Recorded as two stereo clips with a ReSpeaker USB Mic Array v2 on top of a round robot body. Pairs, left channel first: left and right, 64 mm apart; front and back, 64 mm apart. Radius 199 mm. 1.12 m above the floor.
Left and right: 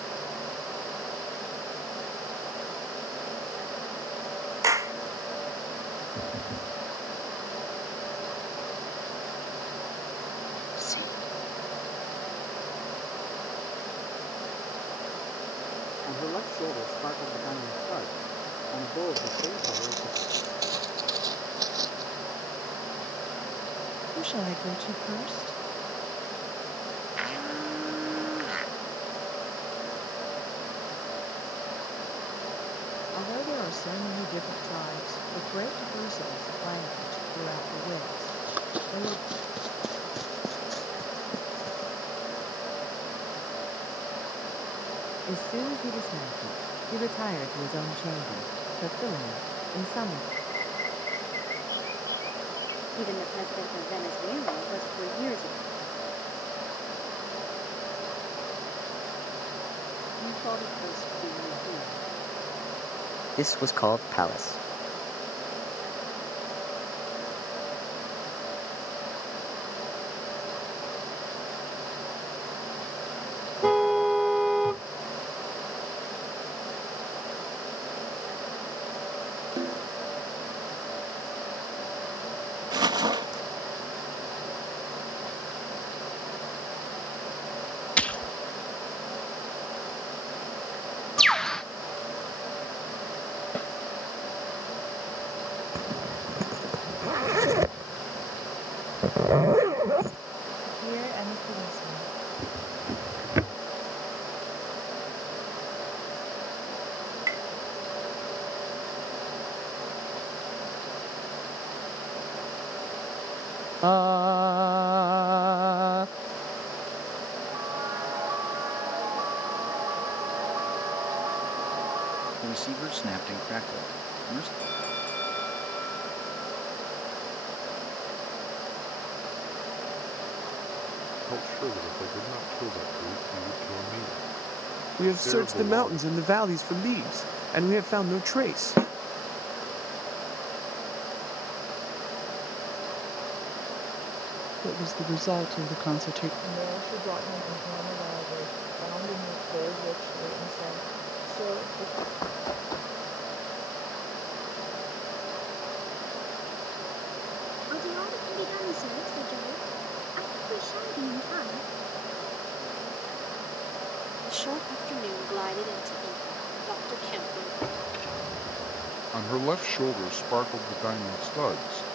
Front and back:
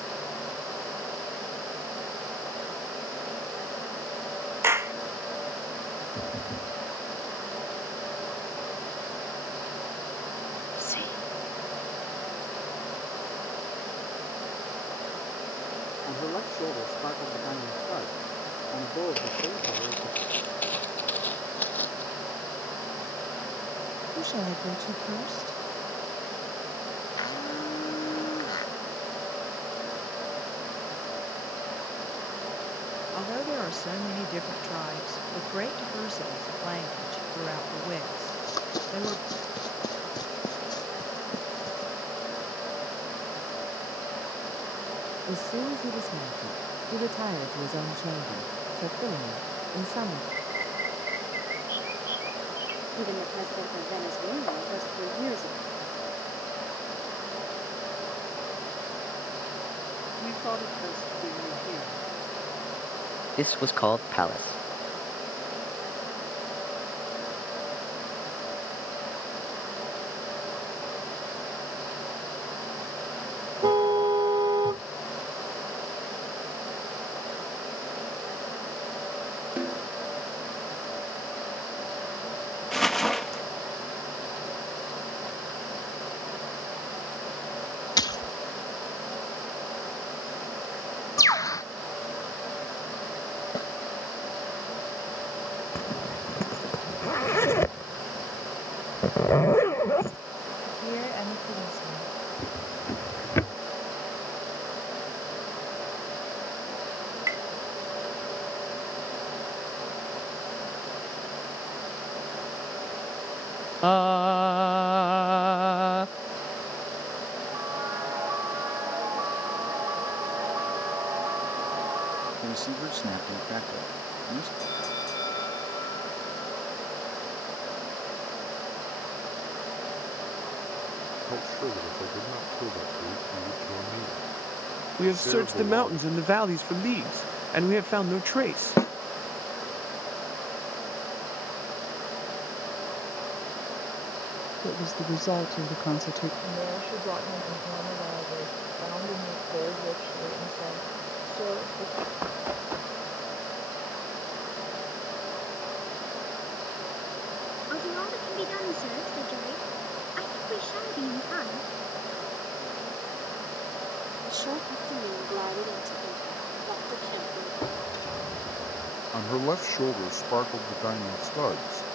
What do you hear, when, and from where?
4.6 s a clap: 130° right
6.2 s knocking: 90° right
10.8 s whispering: 55° left
16.1 s a man speaking: 40° left
19.1 s footsteps: 70° right; by 22.1 s 60° right
24.1 s a woman speaking: 170° right
27.2 s a blender: 15° right
33.1 s a woman speaking: 95° left
38.3 s running footsteps: 30° right; by 41.9 s 10° left
45.3 s a woman speaking: 160° left
50.3 s a bird: 130° left
53.0 s a woman speaking: 150° left
54.5 s tapping: 25° left
60.2 s a woman speaking: 75° left
63.4 s a man speaking: 60° left
73.6 s a car horn: 175° right
79.6 s a snare drum: 115° right
82.7 s crumpling: 85° right
88.0 s a splash: 15° left
91.2 s a bird: 10° left
93.5 s a snare drum: 25° left
95.8 s a zipper: 50° right
100.7 s a woman speaking: 45° right
102.4 s a drawer: 50° right
107.3 s tapping: 130° right
113.8 s singing: 85° right
117.5 s a bell: 135° right
122.4 s a man speaking: 170° right
124.6 s a bell: 25° left
131.3 s a man speaking: 145° right
135.0 s a man speaking: 125° right
138.8 s a snare drum: 40° right
144.6 s a woman speaking: 5° left
146.4 s a woman speaking: 115° right
152.0 s running footsteps: 125° left
157.7 s a woman speaking: 75° right
164.3 s a woman speaking: 175° right
167.6 s a drawer: 15° left
169.1 s a man speaking: 15° left